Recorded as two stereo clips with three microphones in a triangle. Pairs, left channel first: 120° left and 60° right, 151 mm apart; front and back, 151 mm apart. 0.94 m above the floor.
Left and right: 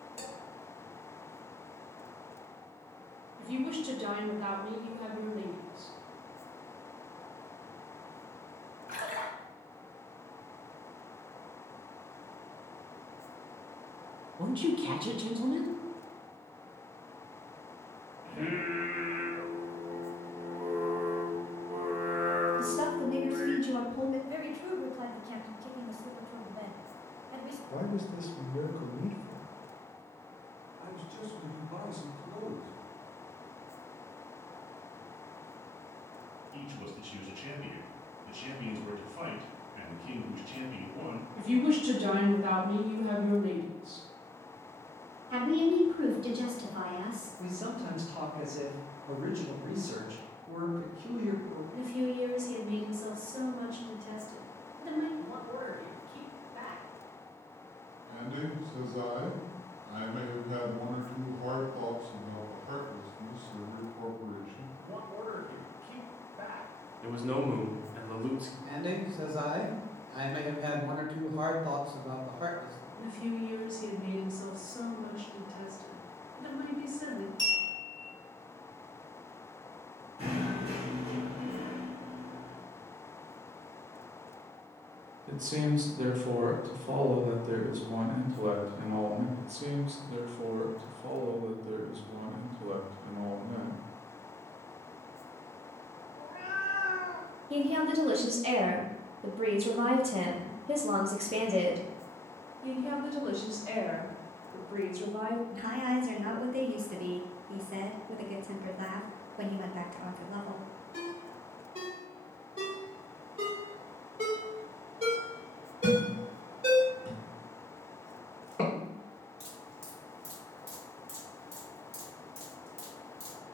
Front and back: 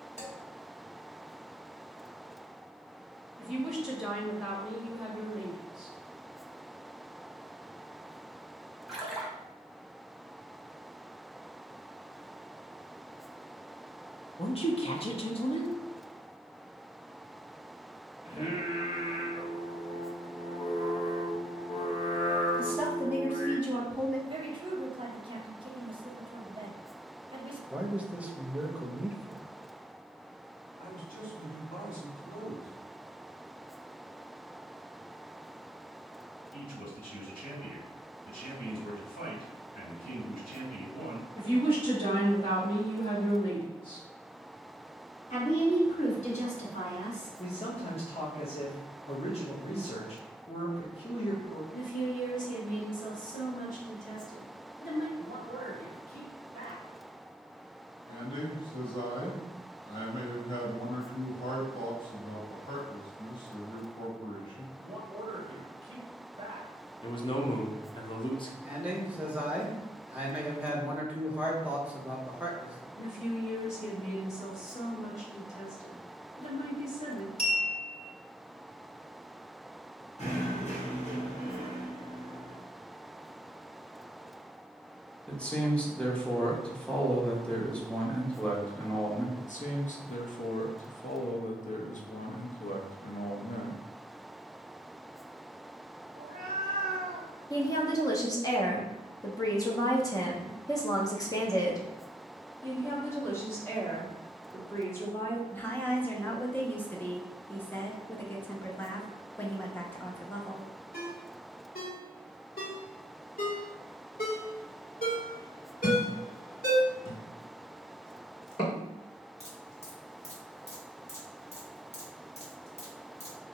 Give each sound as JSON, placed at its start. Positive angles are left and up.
{"t": 0.2, "sound": "a man speaking", "azimuth_deg": -25, "distance_m": 1.5}
{"t": 3.4, "sound": "a woman speaking", "azimuth_deg": -95, "distance_m": 0.9}
{"t": 8.9, "sound": "a splash", "azimuth_deg": -90, "distance_m": 0.6}
{"t": 14.4, "sound": "a woman speaking", "azimuth_deg": -25, "distance_m": 0.5}
{"t": 18.2, "sound": "singing", "azimuth_deg": -35, "distance_m": 0.7}
{"t": 22.6, "sound": "a woman speaking", "azimuth_deg": 80, "distance_m": 0.8}
{"t": 24.3, "sound": "a woman speaking", "azimuth_deg": -130, "distance_m": 0.7}
{"t": 27.7, "sound": "a man speaking", "azimuth_deg": 100, "distance_m": 0.5}
{"t": 30.8, "sound": "a man speaking", "azimuth_deg": -10, "distance_m": 1.8}
{"t": 36.5, "sound": "a man speaking", "azimuth_deg": 0, "distance_m": 2.0}
{"t": 41.4, "sound": "a woman speaking", "azimuth_deg": -40, "distance_m": 1.1}
{"t": 45.3, "sound": "a woman speaking", "azimuth_deg": -15, "distance_m": 1.2}
{"t": 47.4, "sound": "a man speaking", "azimuth_deg": 0, "distance_m": 0.8}
{"t": 51.7, "sound": "a woman speaking", "azimuth_deg": 10, "distance_m": 1.5}
{"t": 55.2, "sound": "a man speaking", "azimuth_deg": -5, "distance_m": 1.4}
{"t": 58.1, "sound": "a man speaking", "azimuth_deg": -50, "distance_m": 1.3}
{"t": 64.8, "sound": "a man speaking", "azimuth_deg": -120, "distance_m": 0.7}
{"t": 67.0, "sound": "a man speaking", "azimuth_deg": 10, "distance_m": 0.5}
{"t": 68.6, "sound": "a man speaking", "azimuth_deg": -105, "distance_m": 0.7}
{"t": 73.0, "sound": "a woman speaking", "azimuth_deg": 40, "distance_m": 0.8}
{"t": 77.4, "sound": "a clink", "azimuth_deg": -5, "distance_m": 1.9}
{"t": 80.2, "sound": "knocking", "azimuth_deg": -20, "distance_m": 1.1}
{"t": 85.3, "sound": "a man speaking", "azimuth_deg": -80, "distance_m": 0.7}
{"t": 89.3, "sound": "a man speaking", "azimuth_deg": -25, "distance_m": 0.6}
{"t": 96.2, "sound": "a cat meowing", "azimuth_deg": 165, "distance_m": 0.6}
{"t": 97.5, "sound": "a woman speaking", "azimuth_deg": -55, "distance_m": 0.6}
{"t": 102.6, "sound": "a woman speaking", "azimuth_deg": -35, "distance_m": 0.9}
{"t": 105.5, "sound": "a woman speaking", "azimuth_deg": -75, "distance_m": 0.6}
{"t": 110.9, "sound": "a ringtone", "azimuth_deg": -10, "distance_m": 1.2}
{"t": 115.8, "sound": "a thud", "azimuth_deg": 50, "distance_m": 1.8}
{"t": 119.4, "sound": "dripping", "azimuth_deg": -30, "distance_m": 1.3}